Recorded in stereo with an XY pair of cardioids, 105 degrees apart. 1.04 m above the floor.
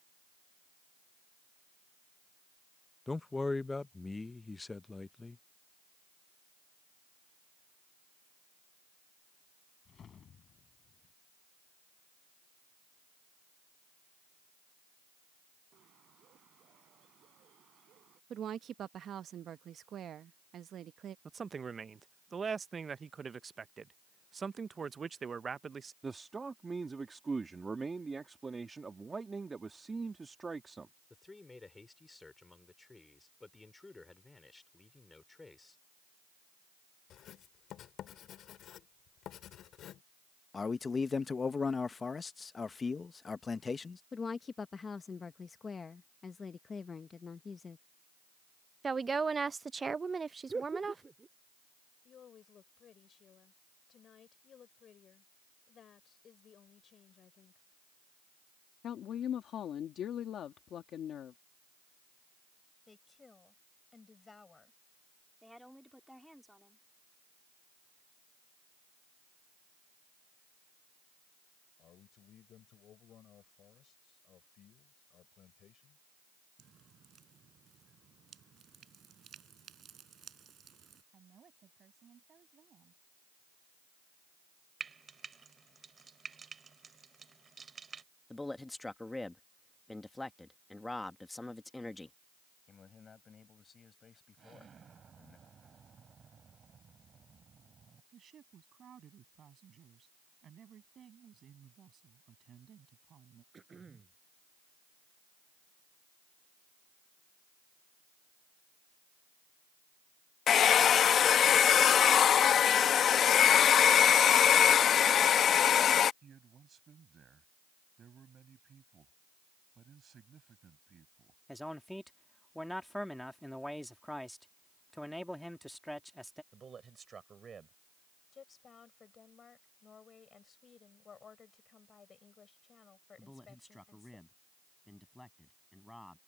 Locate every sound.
3.1 s a man speaking: 20° left
9.8 s a whoosh: 50° left
15.7 s a bird: 60° right
18.3 s a woman speaking: 60° right
21.2 s a man speaking: 35° right
26.0 s a man speaking: 25° right
31.1 s a man speaking: 20° left
37.1 s writing: 70° left
40.5 s a man speaking: 30° left
44.1 s a woman speaking: 35° left
48.8 s a woman speaking: 30° right
50.5 s laughter: 25° right
52.0 s a woman speaking: 55° left
58.8 s a woman speaking: 65° left
62.9 s a woman speaking: 25° left
65.4 s a woman speaking: straight ahead
71.8 s a man speaking: 65° left
76.6 s dripping: 55° right
81.1 s a woman speaking: 50° right
84.8 s frying: 35° right
88.3 s a man speaking: 15° left
92.7 s a man speaking: 40° left
94.4 s an explosion: 40° right
98.1 s a woman speaking: 55° right
103.5 s throat clearing: 35° right
110.5 s a hair dryer: 55° left
116.2 s a man speaking: 45° right
121.5 s a man speaking: 5° left
126.5 s a man speaking: 40° right
128.3 s a woman speaking: 45° left
133.2 s a man speaking: 10° left